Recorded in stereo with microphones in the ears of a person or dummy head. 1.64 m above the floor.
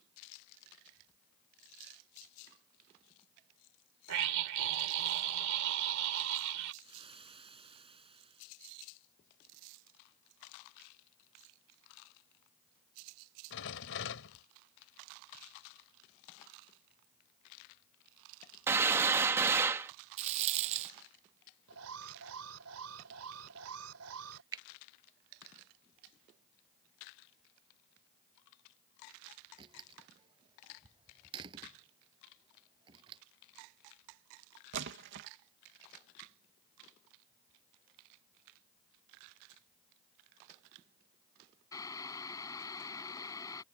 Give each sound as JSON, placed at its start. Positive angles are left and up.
{"t": 4.1, "sound": "a scream", "side_deg": -80}
{"t": 6.8, "sound": "frying", "side_deg": -30}
{"t": 13.5, "sound": "a rattle", "side_deg": 70}
{"t": 18.7, "sound": "a gunshot", "side_deg": -15}
{"t": 20.2, "sound": "a rattle", "side_deg": -35}
{"t": 21.7, "sound": "an alarm", "side_deg": -85}
{"t": 24.5, "sound": "a finger snap", "side_deg": -25}
{"t": 29.6, "sound": "a door slam", "side_deg": -25}
{"t": 34.7, "sound": "a splash", "side_deg": -65}
{"t": 41.7, "sound": "boiling", "side_deg": 20}